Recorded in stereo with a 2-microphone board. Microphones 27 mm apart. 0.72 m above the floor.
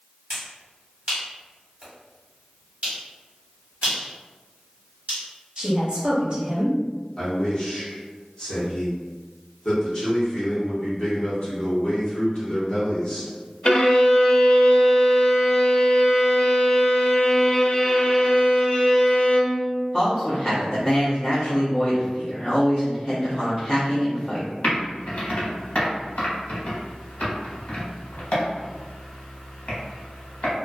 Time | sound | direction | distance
0.3 | a finger snap | 45° right (ahead or behind) | 1.3 m
5.6 | a woman speaking | 35° right (ahead or behind) | 0.7 m
7.2 | a man speaking | 30° left (ahead or behind) | 1.3 m
13.7 | a violin | 35° left (ahead or behind) | 0.6 m
19.9 | a man speaking | 10° left (ahead or behind) | 0.8 m
24.6 | typing on a keyboard | 55° left (ahead or behind) | 1.0 m